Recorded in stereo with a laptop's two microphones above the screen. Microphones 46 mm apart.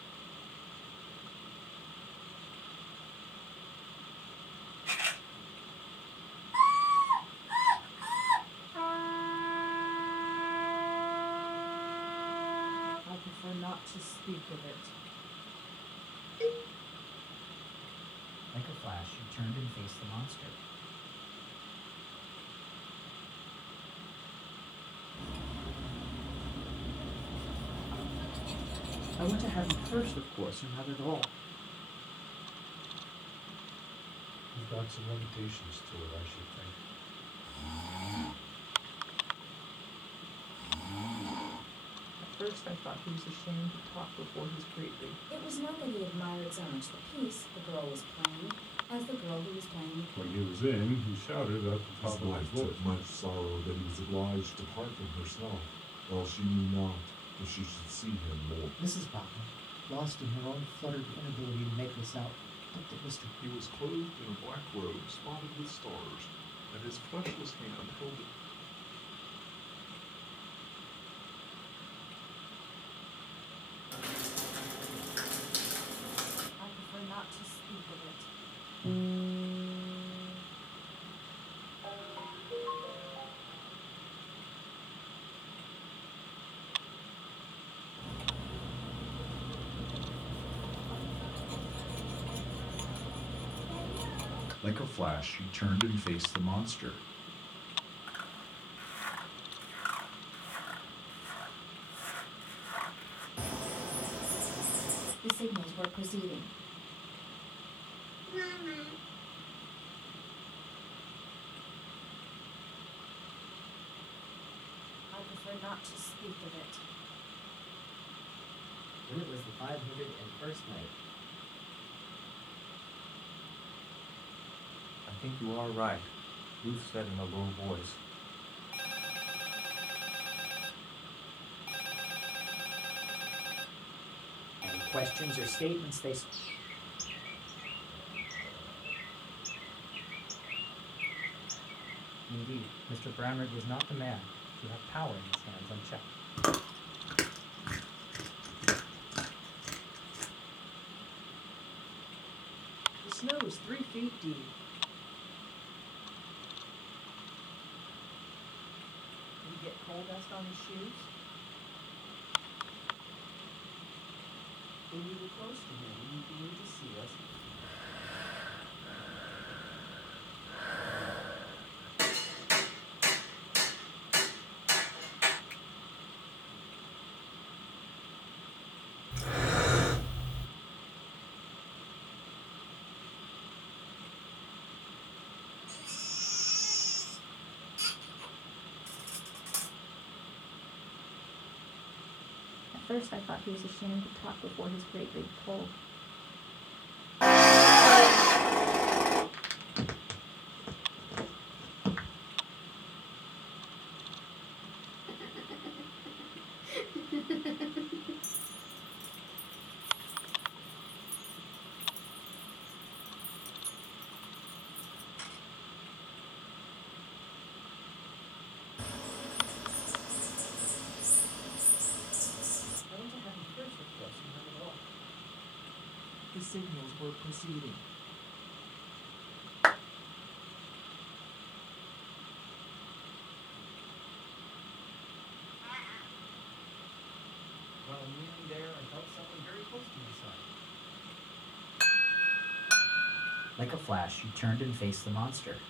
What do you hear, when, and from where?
4.9 s a camera shutter: 60° right (ahead or behind), 1.2 m
6.5 s a scream: 65° right (ahead or behind), 1.0 m
8.7 s a trumpet: 35° right (ahead or behind), 1.4 m
13.1 s a woman speaking: 45° right (ahead or behind), 0.5 m
16.4 s a cowbell: 30° right (ahead or behind), 1.6 m
18.5 s a man speaking: 30° right (ahead or behind), 1.7 m
25.1 s cutlery clinking: 20° right (ahead or behind), 0.9 m
29.2 s a woman speaking: 20° left (ahead or behind), 0.6 m
34.5 s a man speaking: 25° right (ahead or behind), 1.6 m
37.4 s snoring: 20° left (ahead or behind), 1.0 m
42.2 s a woman speaking: 10° left (ahead or behind), 1.1 m
45.3 s a woman speaking: 15° left (ahead or behind), 1.3 m
50.1 s a man speaking: 5° left (ahead or behind), 1.5 m
52.0 s a man speaking: 70° right (ahead or behind), 1.0 m
58.8 s a man speaking: 20° left (ahead or behind), 1.2 m
63.4 s a man speaking: 15° left (ahead or behind), 0.6 m
67.2 s a microwave: 25° right (ahead or behind), 1.1 m
73.9 s dripping: 40° right (ahead or behind), 0.9 m
76.6 s a woman speaking: 10° right (ahead or behind), 1.5 m
78.8 s a guitar: 30° right (ahead or behind), 1.9 m
81.8 s a ringtone: 55° right (ahead or behind), 0.8 m
88.0 s cutlery clinking: 35° right (ahead or behind), 0.7 m
94.6 s a man speaking: centre (ahead or behind), 0.5 m
98.1 s a zipper: 40° left (ahead or behind), 0.8 m
103.4 s a bird: 30° right (ahead or behind), 0.8 m
105.2 s a woman speaking: 30° left (ahead or behind), 0.8 m
108.3 s a child speaking: 20° right (ahead or behind), 1.1 m
115.1 s a woman speaking: 5° right (ahead or behind), 0.6 m
119.1 s a man speaking: 15° right (ahead or behind), 0.9 m
125.1 s a man speaking: 40° left (ahead or behind), 0.8 m
128.7 s a ringtone: 30° right (ahead or behind), 0.5 m
134.6 s a man speaking: 15° left (ahead or behind), 0.7 m
136.3 s a bird: 20° left (ahead or behind), 0.8 m
142.3 s a man speaking: 65° left (ahead or behind), 0.7 m
146.4 s chewing: 15° left (ahead or behind), 0.5 m
153.0 s a woman speaking: 10° right (ahead or behind), 0.5 m
159.4 s a man speaking: 30° left (ahead or behind), 1.0 m
164.9 s a woman speaking: 30° right (ahead or behind), 1.5 m
167.3 s breathing: 50° right (ahead or behind), 0.7 m
172.0 s hammering: 60° right (ahead or behind), 0.7 m
175.5 s a finger snap: 40° right (ahead or behind), 1.1 m
179.1 s breathing: 20° right (ahead or behind), 1.9 m
185.7 s a baby crying: 85° right, 0.7 m
188.9 s cutlery clinking: 60° right (ahead or behind), 0.9 m
192.7 s a woman speaking: 55° right (ahead or behind), 0.7 m
197.2 s a drill: 30° left (ahead or behind), 1.2 m
199.3 s a crack: 55° right (ahead or behind), 0.6 m
205.1 s laughter: 10° left (ahead or behind), 1.0 m
208.2 s keys jangling: 90° right, 0.7 m
215.2 s a camera shutter: 50° right (ahead or behind), 1.4 m
218.8 s a bird: 30° left (ahead or behind), 1.5 m
222.9 s a woman speaking: 50° right (ahead or behind), 1.3 m
226.3 s a woman speaking: 45° right (ahead or behind), 0.6 m
229.6 s a clap: 10° left (ahead or behind), 0.6 m
235.6 s a cat meowing: 10° right (ahead or behind), 0.6 m
237.8 s a man speaking: 25° right (ahead or behind), 1.8 m
241.8 s an alarm: 10° left (ahead or behind), 1.0 m
243.6 s a man speaking: 55° right (ahead or behind), 0.9 m